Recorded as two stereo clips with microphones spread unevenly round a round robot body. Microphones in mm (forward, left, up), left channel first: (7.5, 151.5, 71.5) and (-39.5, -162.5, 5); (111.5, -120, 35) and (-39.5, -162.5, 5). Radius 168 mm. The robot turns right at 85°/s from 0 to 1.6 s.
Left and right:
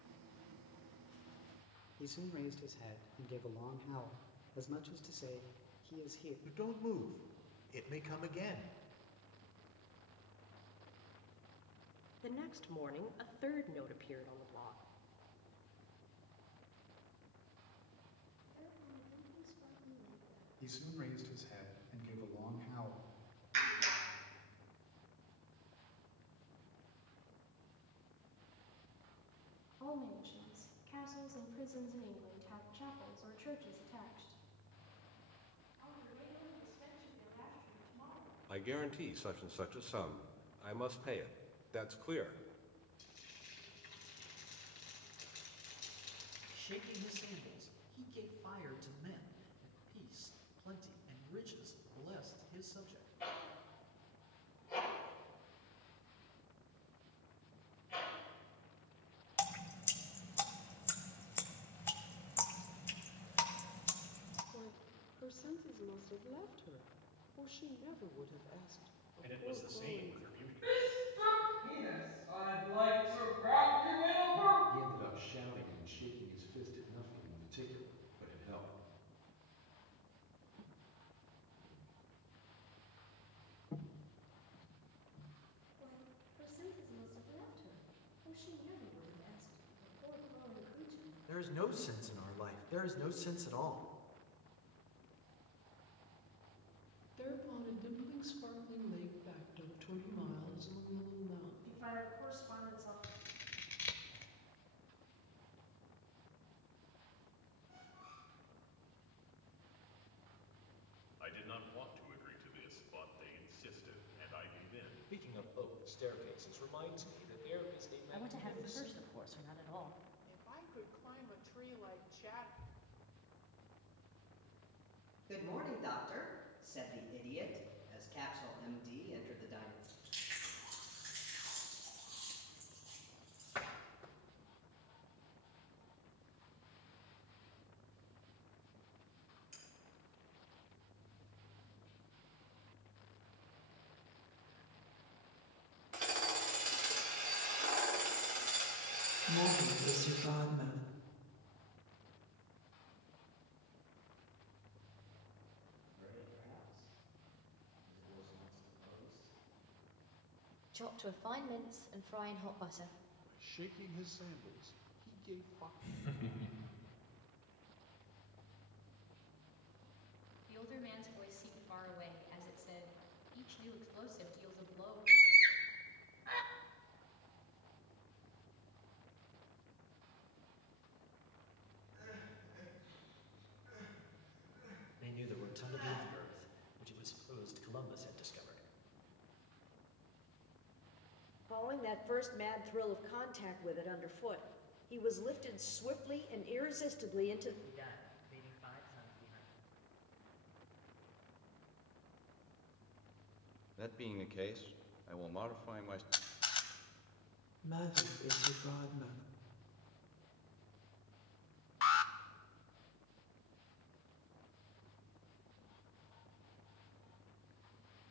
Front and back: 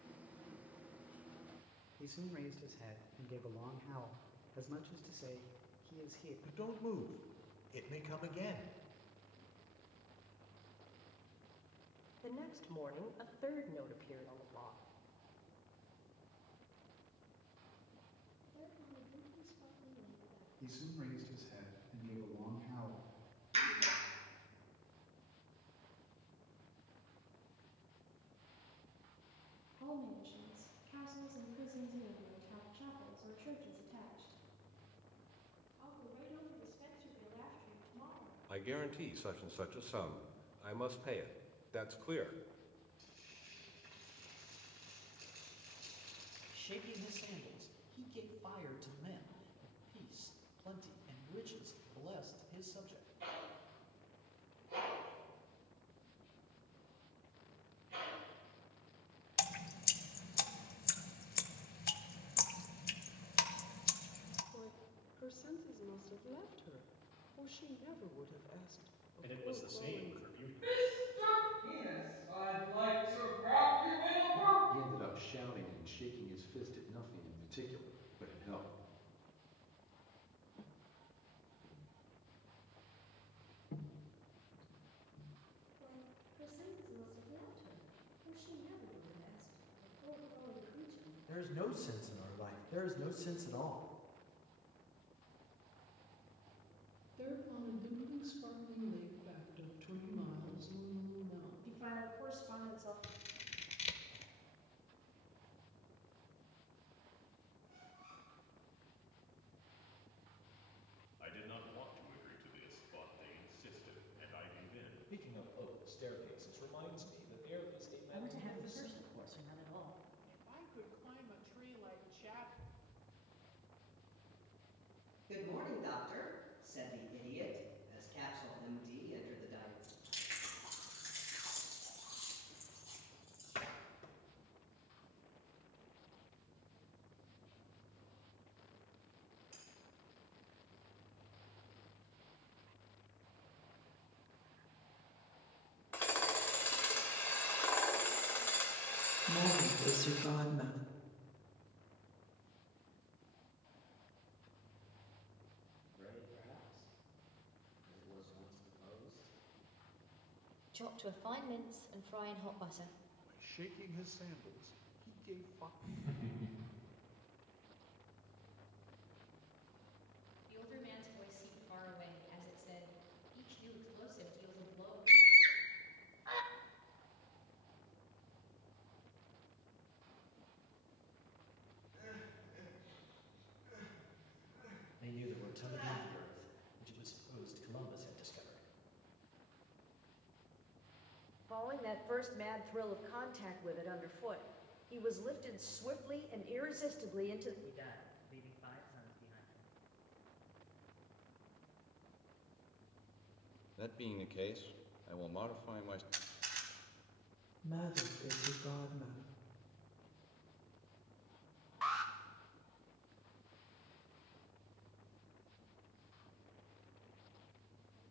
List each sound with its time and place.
2.0 s a man speaking: 160° left, 1.0 m
6.5 s a man speaking: 25° left, 1.2 m
12.2 s a woman speaking: 80° left, 0.8 m
18.5 s a woman speaking: 110° right, 5 m
20.6 s a man speaking: 140° left, 2.5 m
23.5 s a clap: 115° right, 3 m
29.8 s a woman speaking: 165° left, 4.5 m
35.8 s a woman speaking: 115° right, 9 m
38.5 s a man speaking: 140° right, 0.9 m
43.0 s frying: 150° left, 4 m
46.4 s a man speaking: 130° right, 2.5 m
53.2 s a zipper: 165° left, 6.5 m
59.4 s dripping: 10° right, 0.7 m
64.5 s a woman speaking: straight ahead, 1.1 m
69.2 s a man speaking: 40° right, 4.5 m
70.6 s a shout: 155° right, 9 m
74.7 s a man speaking: 80° right, 6.5 m
80.6 s footsteps: 65° right, 3.5 m; by 85.3 s 25° left, 4 m
85.8 s a woman speaking: 175° right, 6.5 m
91.3 s a man speaking: 50° left, 1.5 m
97.2 s a woman speaking: 150° left, 3.5 m
101.7 s a woman speaking: 125° right, 7 m
103.0 s scissors: 15° right, 1.1 m
107.7 s a squeak: 160° right, 8.5 m
111.2 s a man speaking: 40° left, 2.5 m
115.1 s a man speaking: 55° left, 1.9 m
118.1 s a woman speaking: 175° left, 1.9 m
120.3 s a woman speaking: 170° left, 1.8 m
122.6 s a thud: 135° right, 4 m
125.3 s a man speaking: straight behind, 7.5 m
129.8 s chewing: 90° right, 6 m
133.6 s a door slam: 20° right, 3.5 m
139.5 s cutlery clinking: 165° right, 5.5 m
145.9 s hammering: 70° right, 1.4 m
149.3 s a woman speaking: 80° right, 5 m
155.9 s a man speaking: 75° right, 5 m
160.7 s a woman speaking: 155° right, 1.2 m
163.2 s a man speaking: 135° right, 1.0 m
165.8 s laughter: 130° left, 1.8 m
170.5 s a woman speaking: 35° left, 3 m
175.1 s a scream: 125° right, 2.0 m
181.9 s crying: 140° right, 7 m
185.0 s a man speaking: 45° left, 2 m
191.5 s a woman speaking: 150° left, 1.0 m
197.6 s a man speaking: 10° left, 2.0 m
203.8 s a man speaking: 25° right, 0.9 m
206.1 s a camera shutter: 160° left, 0.6 m
207.6 s a woman speaking: 100° left, 1.6 m
211.8 s an alarm: 125° left, 0.6 m